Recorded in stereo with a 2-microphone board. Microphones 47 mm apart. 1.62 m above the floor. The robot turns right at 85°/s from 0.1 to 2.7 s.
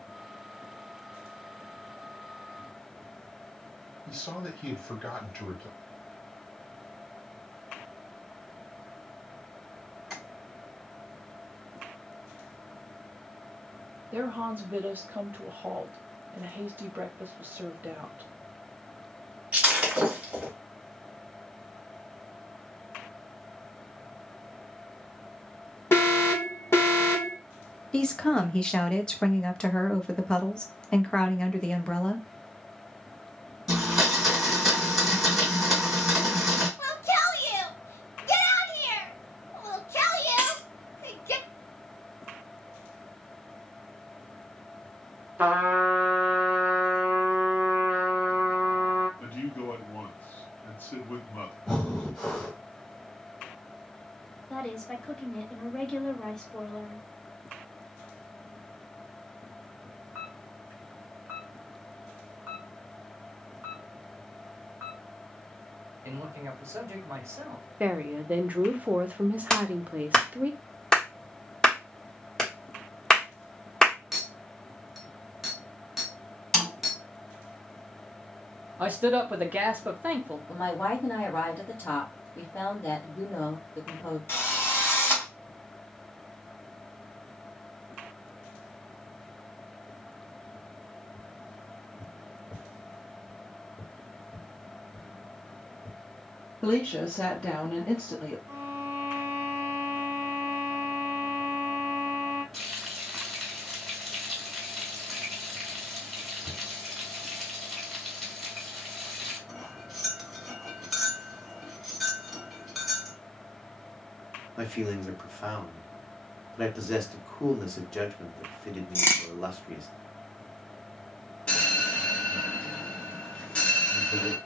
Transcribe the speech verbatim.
He saw that he had forgotten to return. There Hans bid us come to a halt, and a hasty breakfast was served out. "He's come," he shouted, springing up to her over the puddles and crowding under the umbrella. "I'll tell you! Get out here! I'll tell you! Get..." "Adieu, go at once, and sit with mother." That is, by cooking it in a regular rice boiler. In looking up the subject myself. Faria then drew forth from his hiding place three... I stood up with a gasp of thankfulness. When my wife and I arrived at the top, we found that, you know, the composer... Felicia sat down and instantly... My feelings are profound, but I possessed a coolness of judgment that fitted me for illustrious...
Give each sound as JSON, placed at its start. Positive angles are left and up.
{"t": 4.1, "sound": "a man speaking", "side_deg": 10, "distance_m": 1.2}
{"t": 10.1, "sound": "tapping", "side_deg": 0, "distance_m": 1.7}
{"t": 14.1, "sound": "a woman speaking", "side_deg": -45, "distance_m": 0.8}
{"t": 19.5, "sound": "breaking glass", "side_deg": -25, "distance_m": 1.6}
{"t": 25.9, "sound": "an alarm", "side_deg": 55, "distance_m": 1.2}
{"t": 27.9, "sound": "a woman speaking", "side_deg": 20, "distance_m": 0.5}
{"t": 33.7, "sound": "a blender", "side_deg": -5, "distance_m": 1.6}
{"t": 36.8, "sound": "a shout", "side_deg": 65, "distance_m": 0.6}
{"t": 40.4, "sound": "keys jangling", "side_deg": -25, "distance_m": 0.7}
{"t": 45.4, "sound": "a trumpet", "side_deg": -35, "distance_m": 0.8}
{"t": 49.2, "sound": "a man speaking", "side_deg": 35, "distance_m": 1.1}
{"t": 51.7, "sound": "breathing", "side_deg": 10, "distance_m": 1.3}
{"t": 54.5, "sound": "a woman speaking", "side_deg": 5, "distance_m": 0.7}
{"t": 60.1, "sound": "a camera shutter", "side_deg": -45, "distance_m": 0.9}
{"t": 66.0, "sound": "a man speaking", "side_deg": -75, "distance_m": 1.0}
{"t": 67.8, "sound": "a woman speaking", "side_deg": -30, "distance_m": 0.5}
{"t": 69.5, "sound": "a clap", "side_deg": 15, "distance_m": 1.0}
{"t": 74.1, "sound": "a clink", "side_deg": -5, "distance_m": 0.8}
{"t": 76.5, "sound": "a snare drum", "side_deg": 10, "distance_m": 1.3}
{"t": 78.8, "sound": "a man speaking", "side_deg": -35, "distance_m": 0.6}
{"t": 80.5, "sound": "a woman speaking", "side_deg": 35, "distance_m": 1.1}
{"t": 84.3, "sound": "a drill", "side_deg": 50, "distance_m": 1.3}
{"t": 91.2, "sound": "tapping", "side_deg": 30, "distance_m": 0.9}
{"t": 96.6, "sound": "a woman speaking", "side_deg": 10, "distance_m": 0.8}
{"t": 98.5, "sound": "a violin", "side_deg": -55, "distance_m": 0.8}
{"t": 102.5, "sound": "frying", "side_deg": 0, "distance_m": 1.7}
{"t": 109.5, "sound": "cutlery clinking", "side_deg": 0, "distance_m": 0.9}
{"t": 114.6, "sound": "a man speaking", "side_deg": 10, "distance_m": 0.9}
{"t": 119.0, "sound": "a crack", "side_deg": 50, "distance_m": 0.6}
{"t": 121.5, "sound": "a bell", "side_deg": 25, "distance_m": 0.6}